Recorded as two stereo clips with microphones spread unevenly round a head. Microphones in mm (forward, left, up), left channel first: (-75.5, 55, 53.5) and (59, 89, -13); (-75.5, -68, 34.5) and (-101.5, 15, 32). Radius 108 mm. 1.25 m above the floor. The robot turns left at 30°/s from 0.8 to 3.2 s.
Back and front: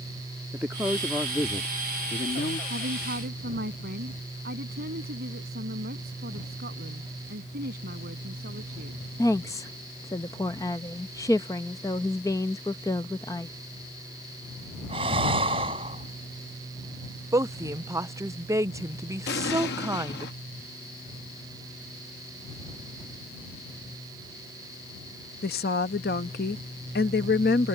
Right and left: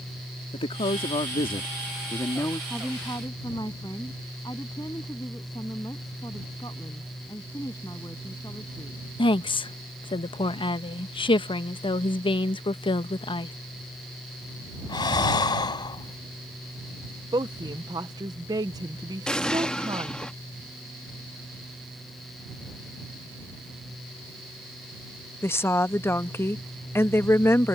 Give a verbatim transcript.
At the close of our visit, with a note... Having parted from my friend, I determined to visit some remote spot of Scotland and finish my work in solitude. Thanks, said the poor Ivy, shivering as though his veins were filled with ice. Both the impostors begged him to be so kind. They saw the donkey, and they remembered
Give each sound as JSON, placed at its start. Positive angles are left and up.
{"t": 0.5, "sound": "a woman speaking", "azimuth_deg": -75}
{"t": 2.7, "sound": "a woman speaking", "azimuth_deg": 15}
{"t": 9.2, "sound": "a woman speaking", "azimuth_deg": -95}
{"t": 14.9, "sound": "breathing", "azimuth_deg": -70}
{"t": 17.3, "sound": "a woman speaking", "azimuth_deg": 65}
{"t": 19.3, "sound": "an explosion", "azimuth_deg": -155}
{"t": 25.4, "sound": "a woman speaking", "azimuth_deg": -135}